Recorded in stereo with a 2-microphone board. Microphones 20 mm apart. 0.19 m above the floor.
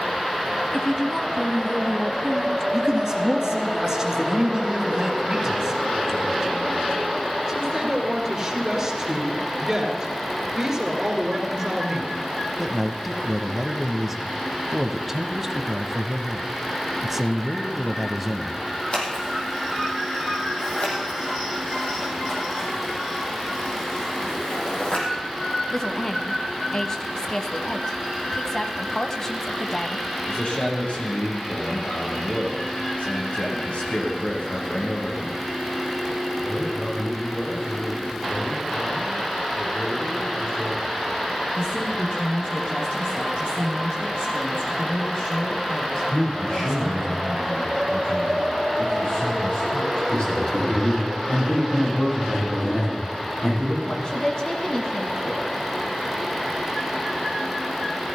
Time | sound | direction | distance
0.7 | a woman speaking | 25° left (ahead or behind) | 1.4 m
2.7 | a man speaking | 30° right (ahead or behind) | 3 m
7.5 | a woman speaking | 25° right (ahead or behind) | 3 m
12.6 | a man speaking | 15° right (ahead or behind) | 1.0 m
18.9 | scissors | 50° left (ahead or behind) | 5 m
25.7 | a woman speaking | 30° left (ahead or behind) | 1.2 m
30.3 | a man speaking | 70° left (ahead or behind) | 4 m
36.3 | a man speaking | 40° left (ahead or behind) | 6 m
41.6 | a woman speaking | 50° left (ahead or behind) | 3.5 m
46.1 | a man speaking | 80° left | 9.5 m
50.1 | a man speaking | 65° left (ahead or behind) | 8.5 m
53.9 | a woman speaking | 40° left (ahead or behind) | 1.9 m